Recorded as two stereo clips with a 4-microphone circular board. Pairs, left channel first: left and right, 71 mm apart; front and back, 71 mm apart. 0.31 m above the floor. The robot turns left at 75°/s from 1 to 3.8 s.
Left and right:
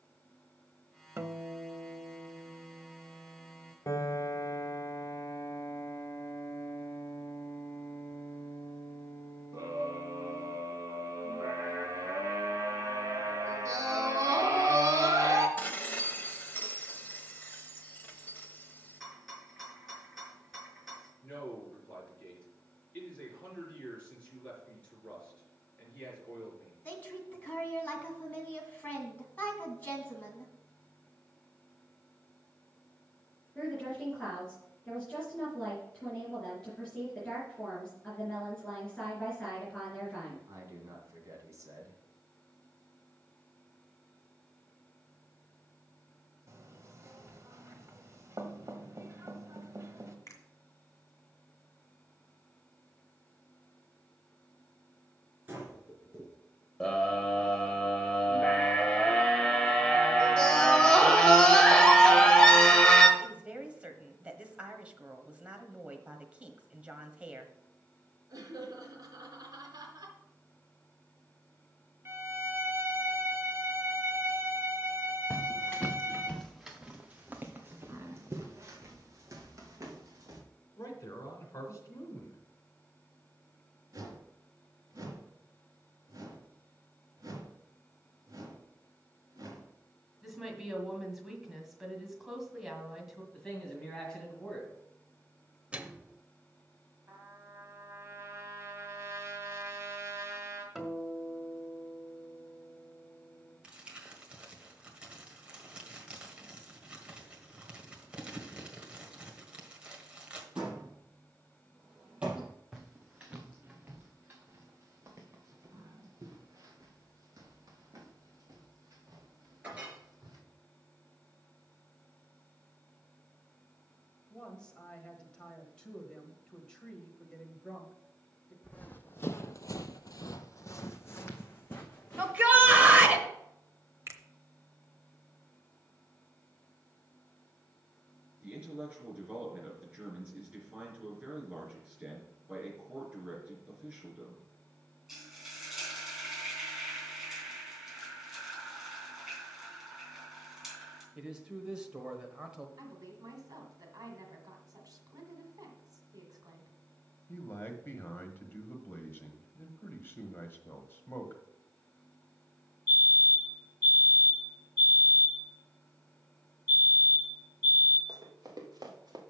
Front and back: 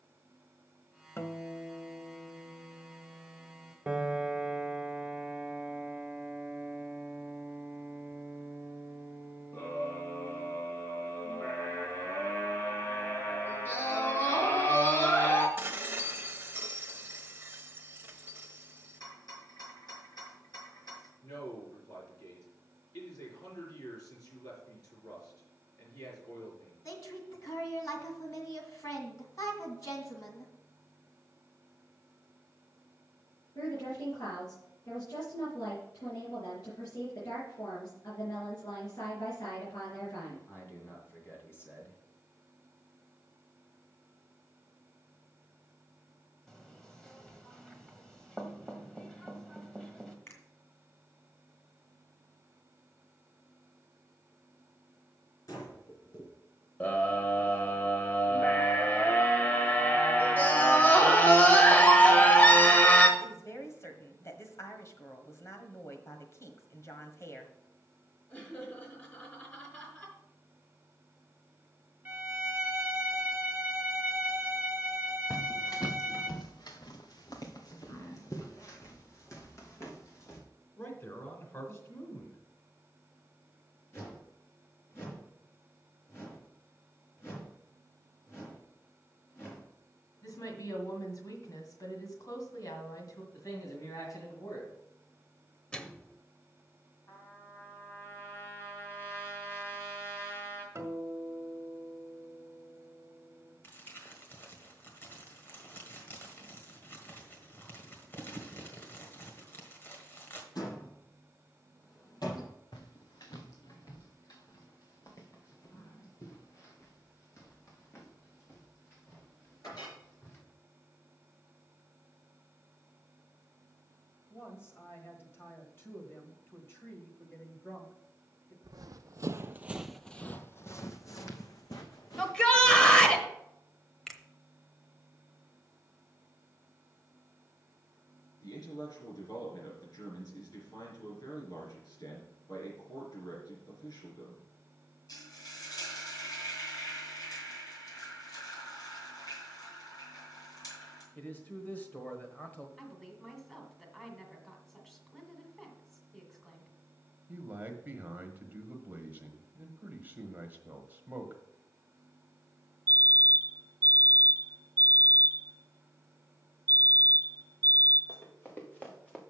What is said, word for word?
No, replied the gate. It is a hundred years since you left me to rust, and he has oiled me. They treat the courier like a familiar friend, like a gentleman. Through the drifting clouds, there was just enough light to enable them to perceive the dark forms of the melons lying side by side upon their vine. I do not forget, he said. It was very certain that this Irish girl was not annoyed by the kinks in John's hair. Right there on Harvest Moon. This might be a woman's weakness, but it is closely allied to a... The thing is a mere accident of word. Once I had to tie up two of them to a tree for getting drunk. Oh God! The intellectual development of the Germans is defined to a very large extent by a court-directed officialdom. It is through this door that Otto... I believe myself that I never got such splendid effects, he exclaimed. He lagged behind to do the blazing, and pretty soon I smelled smoke.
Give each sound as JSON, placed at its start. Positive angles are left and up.
{"t": 1.2, "sound": "a guitar", "azimuth_deg": -45, "distance_m": 0.5}
{"t": 3.9, "sound": "a piano", "azimuth_deg": 110, "distance_m": 0.5}
{"t": 9.5, "sound": "a scream", "azimuth_deg": -55, "distance_m": 2.5}
{"t": 15.6, "sound": "dishes clattering", "azimuth_deg": 140, "distance_m": 0.7}
{"t": 19.0, "sound": "a rattle", "azimuth_deg": 0, "distance_m": 5.0}
{"t": 21.2, "sound": "a man speaking", "azimuth_deg": 20, "distance_m": 5.0}
{"t": 26.9, "sound": "a woman speaking", "azimuth_deg": 30, "distance_m": 2.5}
{"t": 33.5, "sound": "a woman speaking", "azimuth_deg": 10, "distance_m": 3.5}
{"t": 40.5, "sound": "a man speaking", "azimuth_deg": -50, "distance_m": 2.5}
{"t": 46.5, "sound": "knocking", "azimuth_deg": -75, "distance_m": 1.4}
{"t": 50.3, "sound": "a finger snap", "azimuth_deg": 50, "distance_m": 1.9}
{"t": 55.5, "sound": "breathing", "azimuth_deg": -30, "distance_m": 3.5}
{"t": 56.8, "sound": "a scream", "azimuth_deg": 25, "distance_m": 0.9}
{"t": 63.2, "sound": "a woman speaking", "azimuth_deg": -25, "distance_m": 1.3}
{"t": 68.3, "sound": "laughter", "azimuth_deg": -60, "distance_m": 4.0}
{"t": 72.0, "sound": "a violin", "azimuth_deg": -120, "distance_m": 1.6}
{"t": 75.3, "sound": "footsteps", "azimuth_deg": 50, "distance_m": 1.2}
{"t": 80.8, "sound": "a man speaking", "azimuth_deg": 45, "distance_m": 2.5}
{"t": 83.9, "sound": "a whoosh", "azimuth_deg": -55, "distance_m": 3.5}
{"t": 90.2, "sound": "a woman speaking", "azimuth_deg": -5, "distance_m": 1.8}
{"t": 93.3, "sound": "a man speaking", "azimuth_deg": 15, "distance_m": 3.0}
{"t": 95.7, "sound": "a microwave", "azimuth_deg": -50, "distance_m": 0.7}
{"t": 97.1, "sound": "a trumpet", "azimuth_deg": -45, "distance_m": 2.0}
{"t": 100.8, "sound": "a guitar", "azimuth_deg": -175, "distance_m": 1.7}
{"t": 103.6, "sound": "crumpling", "azimuth_deg": -25, "distance_m": 1.6}
{"t": 110.5, "sound": "a door slam", "azimuth_deg": -15, "distance_m": 5.5}
{"t": 112.7, "sound": "footsteps", "azimuth_deg": -5, "distance_m": 1.6}
{"t": 119.6, "sound": "a clink", "azimuth_deg": -25, "distance_m": 4.0}
{"t": 124.3, "sound": "a woman speaking", "azimuth_deg": 20, "distance_m": 1.7}
{"t": 128.6, "sound": "running footsteps", "azimuth_deg": 160, "distance_m": 0.9}
{"t": 132.2, "sound": "a shout", "azimuth_deg": -60, "distance_m": 1.3}
{"t": 134.1, "sound": "a finger snap", "azimuth_deg": -85, "distance_m": 0.8}
{"t": 138.4, "sound": "a man speaking", "azimuth_deg": -20, "distance_m": 4.0}
{"t": 145.1, "sound": "frying", "azimuth_deg": -5, "distance_m": 3.5}
{"t": 151.2, "sound": "a man speaking", "azimuth_deg": -25, "distance_m": 1.3}
{"t": 152.8, "sound": "a woman speaking", "azimuth_deg": -85, "distance_m": 2.0}
{"t": 157.3, "sound": "a man speaking", "azimuth_deg": 130, "distance_m": 1.3}
{"t": 162.9, "sound": "a fire alarm", "azimuth_deg": 35, "distance_m": 4.0}
{"t": 168.1, "sound": "running footsteps", "azimuth_deg": -50, "distance_m": 2.5}